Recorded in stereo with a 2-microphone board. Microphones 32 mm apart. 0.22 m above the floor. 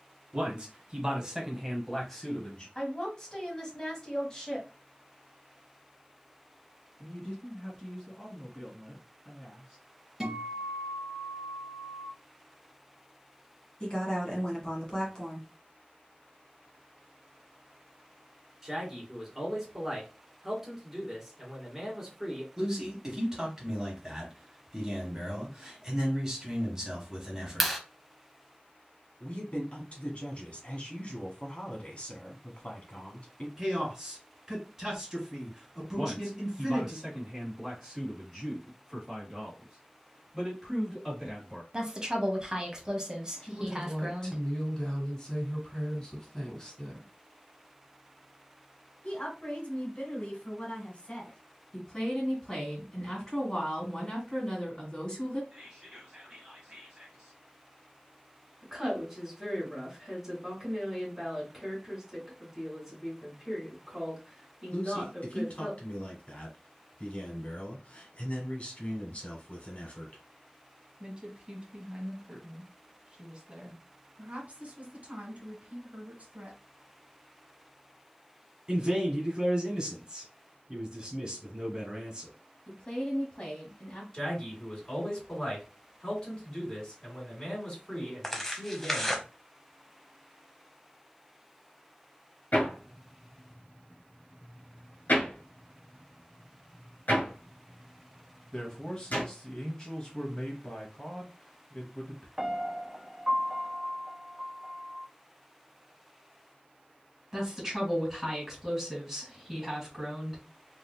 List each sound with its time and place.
0.3 s a man speaking: 35° right (ahead or behind), 1.8 m; by 2.6 s 25° left (ahead or behind), 1.3 m
2.8 s a woman speaking: 20° left (ahead or behind), 1.2 m
7.0 s a woman speaking: 5° left (ahead or behind), 1.9 m
10.2 s a guitar: 15° right (ahead or behind), 2.5 m
13.8 s a woman speaking: 30° left (ahead or behind), 1.7 m
18.6 s a man speaking: centre (ahead or behind), 2 m
22.6 s a man speaking: 15° right (ahead or behind), 1.7 m
27.6 s a clap: centre (ahead or behind), 0.8 m
29.2 s a woman speaking: 40° left (ahead or behind), 1.4 m
33.6 s a man speaking: 5° right (ahead or behind), 2.5 m
36.0 s a man speaking: 10° left (ahead or behind), 2.5 m
41.7 s a woman speaking: 20° right (ahead or behind), 1.0 m
43.4 s a woman speaking: 20° left (ahead or behind), 2 m
49.0 s a woman speaking: 35° left (ahead or behind), 1.4 m
51.7 s a woman speaking: 25° left (ahead or behind), 2.0 m
55.5 s whispering: 15° right (ahead or behind), 1.1 m
58.6 s a woman speaking: 5° right (ahead or behind), 2.5 m
64.7 s a man speaking: 45° left (ahead or behind), 1.4 m
71.0 s a woman speaking: 30° right (ahead or behind), 1.2 m
74.2 s a woman speaking: 50° right (ahead or behind), 1.5 m
78.7 s a man speaking: 25° right (ahead or behind), 1.5 m
82.7 s a woman speaking: 30° left (ahead or behind), 1.1 m
84.1 s a man speaking: 25° left (ahead or behind), 2.5 m
88.2 s tearing paper: 10° left (ahead or behind), 0.7 m
92.5 s hammering: 60° left (ahead or behind), 1.5 m
98.5 s a man speaking: 20° left (ahead or behind), 1.0 m
102.4 s a piano: 20° right (ahead or behind), 0.7 m
107.3 s a woman speaking: 10° right (ahead or behind), 2.5 m